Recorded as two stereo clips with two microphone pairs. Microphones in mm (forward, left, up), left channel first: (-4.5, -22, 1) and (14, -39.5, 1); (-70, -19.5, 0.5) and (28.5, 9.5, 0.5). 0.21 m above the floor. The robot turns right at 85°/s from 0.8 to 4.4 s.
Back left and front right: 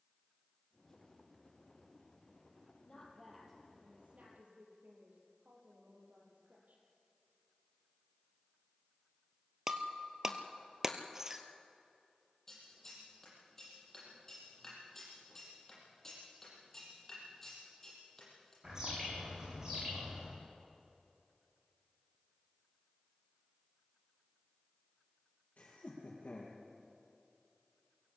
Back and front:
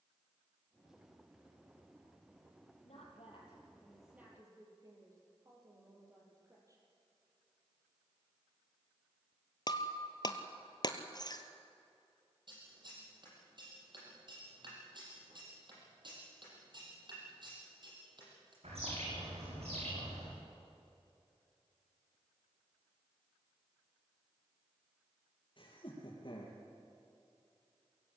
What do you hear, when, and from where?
2.8 s a woman speaking: 170° right, 6 m; by 6.8 s 40° right, 6 m
9.7 s breaking glass: 115° right, 1.3 m
12.5 s scissors: 55° left, 7.5 m
18.6 s a bird: 20° left, 8.5 m
25.6 s laughter: 165° left, 5 m